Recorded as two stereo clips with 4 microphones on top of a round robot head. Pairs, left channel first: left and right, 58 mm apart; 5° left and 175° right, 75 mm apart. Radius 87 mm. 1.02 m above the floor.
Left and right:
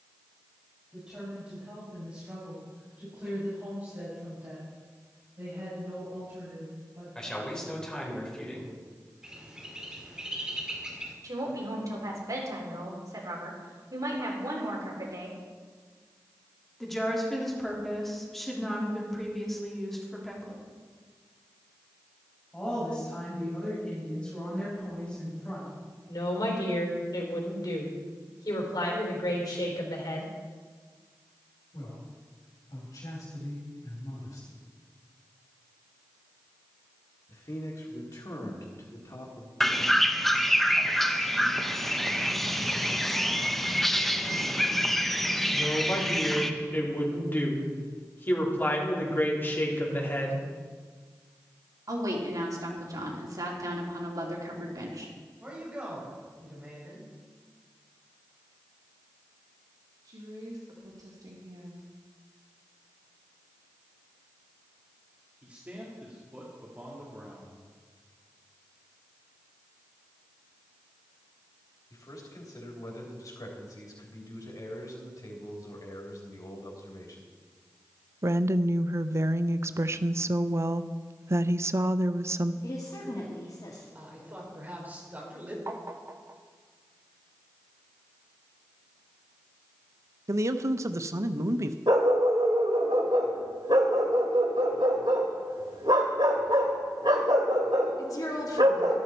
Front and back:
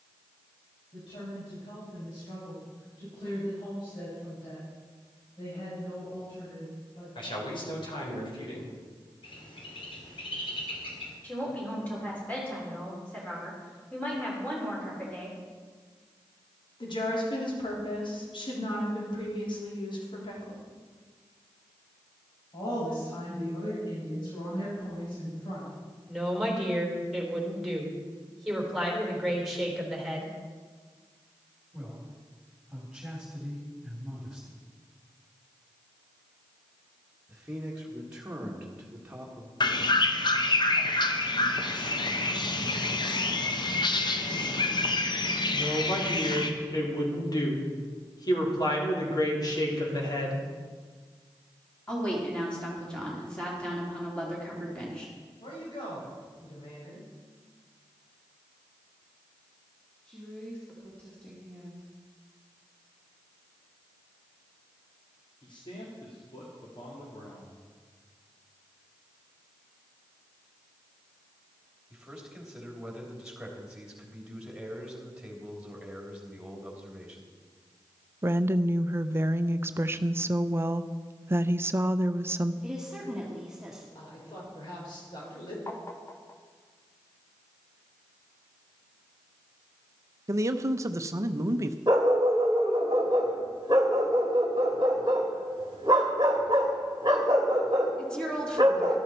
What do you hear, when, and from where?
0.9 s a woman speaking: 15° right, 6 m; by 7.0 s 40° right, 7.5 m
7.2 s a man speaking: 10° left, 4.5 m
9.2 s a bird: 15° right, 2.5 m
11.2 s a woman speaking: 70° right, 3.5 m
16.8 s a woman speaking: 5° left, 3 m
22.5 s a woman speaking: 15° left, 7 m
26.1 s a woman speaking: 95° left, 3.5 m
31.7 s a man speaking: 105° left, 3.5 m
37.3 s a man speaking: 105° left, 1.9 m
39.6 s a bird: 5° left, 1.1 m
45.5 s a woman speaking: 35° left, 3 m
51.9 s a woman speaking: 75° right, 3 m
55.4 s a man speaking: 20° right, 5.5 m
60.0 s a woman speaking: 75° right, 2 m
65.4 s a man speaking: 20° right, 2 m
71.9 s a man speaking: 100° left, 3.5 m
78.2 s a woman speaking: 120° right, 0.6 m
82.6 s a woman speaking: 100° left, 1.7 m
84.0 s a man speaking: 30° right, 4.5 m
85.7 s tapping: 55° right, 1.2 m
90.3 s a man speaking: 125° right, 0.7 m
91.9 s a dog barking: 120° right, 1.1 m
98.0 s a woman speaking: 85° left, 2.5 m